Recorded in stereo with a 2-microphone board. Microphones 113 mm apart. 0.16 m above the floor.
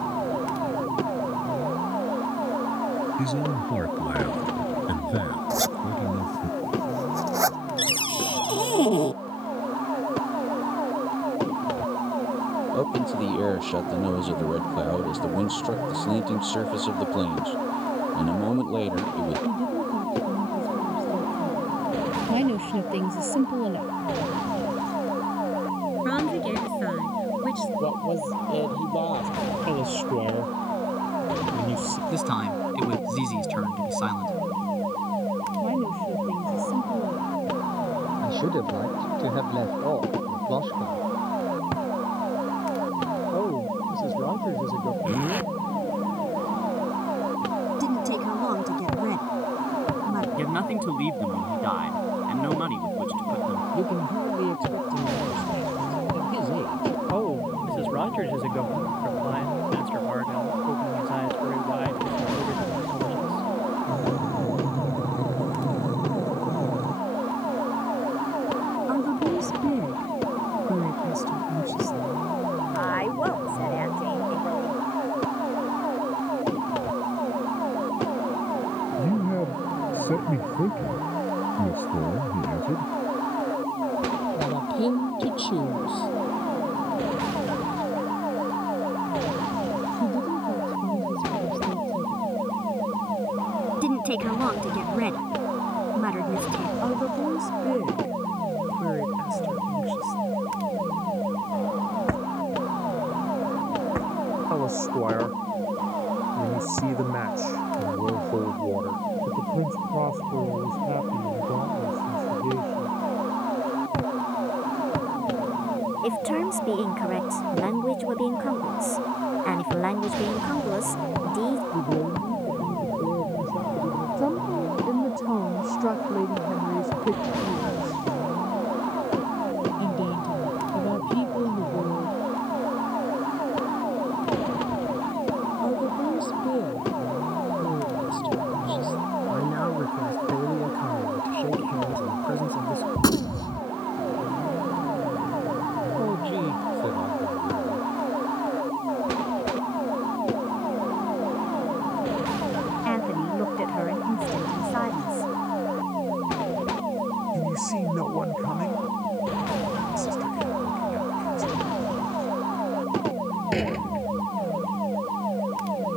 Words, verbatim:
His own heart laughed, and that was quite enough for... Up into the air shot the nose of the red cloud as the wind struck the slanting surface of the plains. And a moment later, it was... My notion of things is simple enough. Franz gave a sigh, which... What was it he lost? Tell us, Squire. When you see... This time, it was Zizi's turn to be silent. My notion of things is simple enough. I should have liked to have left off with Floshka. Oh, Missus Rogers is a good one. Didn't take her long to get ready. But... He had nothing to leave them when he died, and no money with which to put them. You can hardly expect him to understand at his age. Oh, Missus Rogers is a good one, replied Master Bardell, opening his eyes very wide as he noted the intelligence. Are the boys big? queried Hester anxiously. I won't, said Aunt Jane eagerly. You have set me thinking, Miss Thorne, he answered. What a pin to choose. He didn't quite find his father's thoughts either. Didn't take her long to get ready, muttered Miss Taylor. Are the boys big? queried Esther anxiously. Tell us, Squire, when you see the match in the willful water, that the Prince Prospero was happy and dauntless in sedation. If terms be incorrect, language will be incongruous. And if language be incongruous, deeds... Something in the tone struck Lady Henry's quick ears. And dainty, about people in the world. Are the boys big? I now request Bailey and Conway to shake hands in the presence of this... Oh, gee, said Uncle Willie. Anthony looked at her an instant in silence. Can you see no one coming? Sister Anne looking out the castle.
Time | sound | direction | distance
3.2 | a man speaking | 5° left (ahead or behind) | ?
5.5 | a zipper | 30° right (ahead or behind) | ?
7.8 | a cupboard door | 50° left (ahead or behind) | ?
12.7 | a man speaking | centre (ahead or behind) | ?
19.4 | a woman speaking | 70° right (ahead or behind) | ?
22.3 | a woman speaking | 65° right (ahead or behind) | ?
26.1 | a woman speaking | 5° left (ahead or behind) | ?
27.8 | a woman speaking | 70° left (ahead or behind) | ?
29.7 | a man speaking | 70° right (ahead or behind) | ?
32.1 | a man speaking | 5° right (ahead or behind) | ?
35.6 | a woman speaking | 70° right (ahead or behind) | ?
38.2 | a man speaking | 40° right (ahead or behind) | ?
43.3 | a man speaking | 30° left (ahead or behind) | ?
45.0 | a zipper | 15° right (ahead or behind) | ?
47.8 | a woman speaking | 30° right (ahead or behind) | ?
50.4 | a man speaking | 15° right (ahead or behind) | ?
53.7 | a man speaking | 55° right (ahead or behind) | ?
57.1 | a man speaking | centre (ahead or behind) | ?
63.9 | breathing | 30° left (ahead or behind) | ?
68.9 | a woman speaking | 30° right (ahead or behind) | ?
72.7 | a woman speaking | 20° left (ahead or behind) | ?
79.0 | a man speaking | 15° left (ahead or behind) | ?
84.4 | a woman speaking | 55° left (ahead or behind) | ?
90.0 | a woman speaking | 45° left (ahead or behind) | ?
93.8 | a woman speaking | 15° right (ahead or behind) | ?
96.8 | a woman speaking | centre (ahead or behind) | ?
102.1 | a drawer | 25° right (ahead or behind) | ?
104.5 | a man speaking | 20° right (ahead or behind) | ?
109.3 | a man speaking | 70° right (ahead or behind) | ?
116.0 | a woman speaking | 5° left (ahead or behind) | ?
121.7 | a man speaking | 80° left | ?
124.2 | a woman speaking | centre (ahead or behind) | ?
129.8 | a woman speaking | 45° left (ahead or behind) | ?
135.6 | a woman speaking | 45° left (ahead or behind) | ?
139.3 | a man speaking | 15° left (ahead or behind) | ?
143.0 | a gunshot | 35° left (ahead or behind) | ?
146.0 | a man speaking | 50° right (ahead or behind) | ?
152.8 | a woman speaking | 10° left (ahead or behind) | ?
157.3 | a man speaking | 5° right (ahead or behind) | ?
163.5 | dishes clattering | centre (ahead or behind) | ?